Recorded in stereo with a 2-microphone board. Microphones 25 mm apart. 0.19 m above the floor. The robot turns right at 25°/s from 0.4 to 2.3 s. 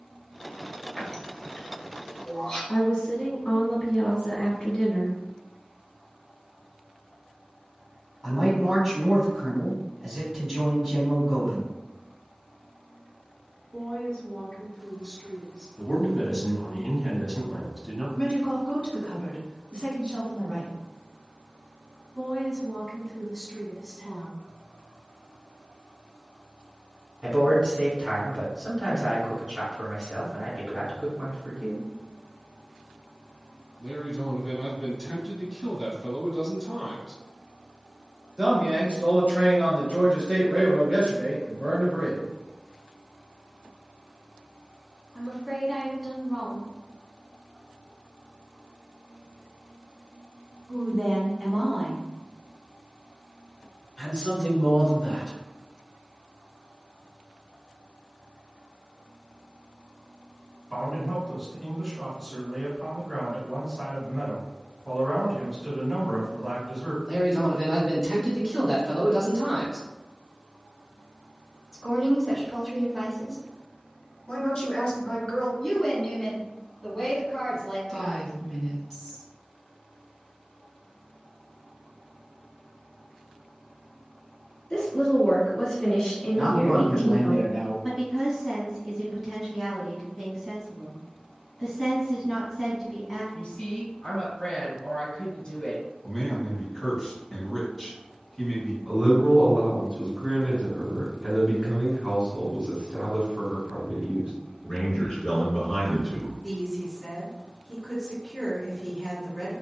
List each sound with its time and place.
1.0 s a running tap: 5° left (ahead or behind), 1.0 m; by 2.6 s 20° left (ahead or behind), 1.0 m
2.7 s a woman speaking: 35° left (ahead or behind), 1.3 m
8.2 s a man speaking: 15° right (ahead or behind), 1.4 m
13.7 s a woman speaking: 25° left (ahead or behind), 1.2 m
15.8 s a man speaking: 20° left (ahead or behind), 1.1 m
18.2 s a woman speaking: 30° left (ahead or behind), 1.4 m
22.1 s a woman speaking: 5° left (ahead or behind), 1.2 m
27.2 s a man speaking: 35° right (ahead or behind), 1.4 m
33.8 s a man speaking: centre (ahead or behind), 1.5 m
38.4 s a man speaking: 45° right (ahead or behind), 1.4 m
45.1 s a woman speaking: 15° left (ahead or behind), 1.4 m
50.7 s a woman speaking: 20° right (ahead or behind), 1.2 m
54.0 s a man speaking: 40° left (ahead or behind), 1.5 m
60.7 s a man speaking: 15° left (ahead or behind), 1.3 m
67.0 s a man speaking: 25° right (ahead or behind), 1.2 m
71.7 s a woman speaking: 15° left (ahead or behind), 1.7 m
74.3 s a woman speaking: 40° left (ahead or behind), 1.6 m
75.6 s a woman speaking: 25° left (ahead or behind), 1.4 m
77.9 s a woman speaking: 5° left (ahead or behind), 1.5 m
84.7 s a woman speaking: 25° left (ahead or behind), 1.4 m
86.3 s a man speaking: 20° right (ahead or behind), 1.0 m
87.8 s a woman speaking: centre (ahead or behind), 1.6 m
93.3 s a woman speaking: 45° left (ahead or behind), 1.5 m
96.0 s a man speaking: 5° left (ahead or behind), 1.5 m
98.8 s a man speaking: 35° right (ahead or behind), 2.0 m
104.6 s a man speaking: 30° left (ahead or behind), 1.9 m
106.4 s a woman speaking: 15° left (ahead or behind), 1.6 m